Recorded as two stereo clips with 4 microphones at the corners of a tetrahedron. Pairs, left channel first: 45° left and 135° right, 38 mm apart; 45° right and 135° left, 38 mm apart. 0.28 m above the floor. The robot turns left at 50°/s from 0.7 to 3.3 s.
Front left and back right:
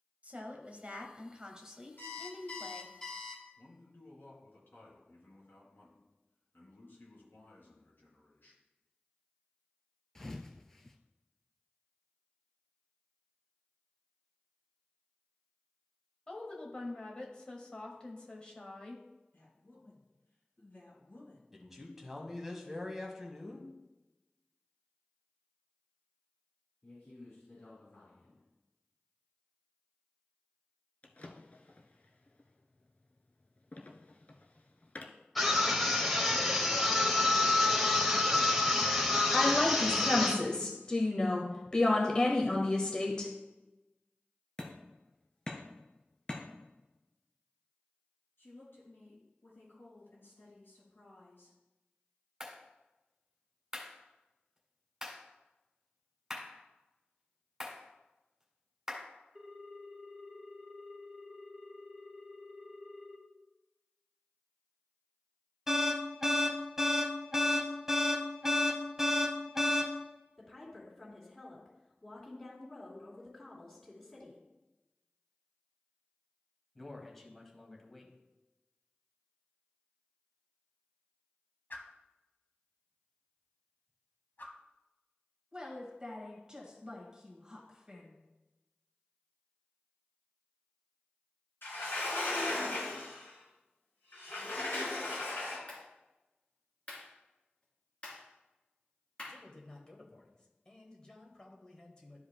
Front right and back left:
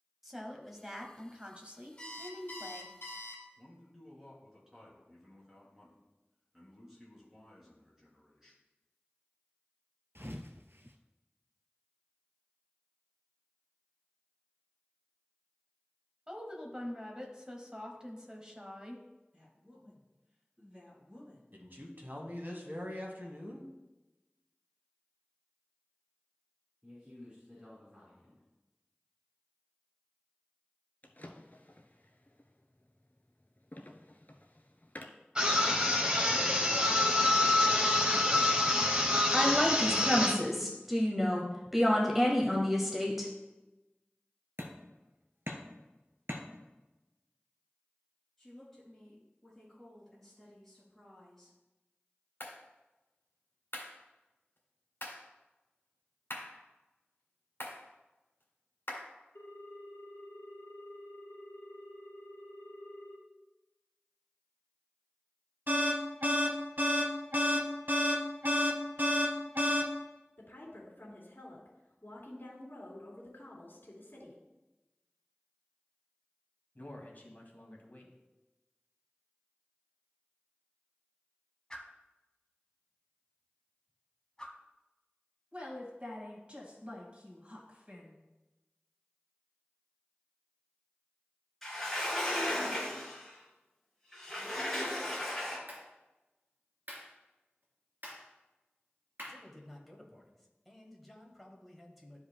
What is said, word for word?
So it was that, unconsciously and in play. One could do a lot with a title, even without money, and Lucy was wise in her generation. Oh, little Bun Rabbit, so soft and so shy. Didn't you tell me this very afternoon? He accused the dog of lying. I like these premises, do you know, beyond any on the estate. She looked at me with a cold and steady surprise. The piper from his hillock, walking down the road over the cobbles to the city. Nor had she much longer to wait. Well, if that ain't just like you, Huck Finn. Sybil did not go to boardings, and John probably had too much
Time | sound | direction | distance
0.2 | a woman speaking | 150° right | 1.2 m
2.0 | an alarm clock | 20° left | 2.5 m
3.6 | a man speaking | 50° left | 3 m
10.2 | a thud | 120° left | 0.8 m
16.3 | a woman speaking | 85° left | 1.2 m
19.3 | a woman speaking | 70° left | 3.5 m
21.5 | a man speaking | 145° left | 1.5 m
26.8 | a man speaking | 60° left | 3.5 m
31.0 | a drawer | 5° right | 0.9 m
35.4 | a scream | 130° left | 1.1 m
39.3 | a woman speaking | 55° left | 1.0 m
44.6 | hammering | 110° left | 1.4 m
48.4 | a woman speaking | 40° left | 3.5 m
52.4 | a clap | 60° right | 1.8 m
59.4 | a ringtone | 40° right | 2 m
65.7 | an alarm | 145° left | 1.0 m
70.4 | a woman speaking | 30° right | 2.5 m
76.8 | a man speaking | 40° right | 1.6 m
81.7 | a whoosh | 20° left | 0.9 m
85.5 | a woman speaking | 165° left | 1.8 m
91.6 | a sliding door | 40° left | 2.5 m
95.7 | a clap | 95° left | 3 m
99.3 | a man speaking | 45° left | 1.3 m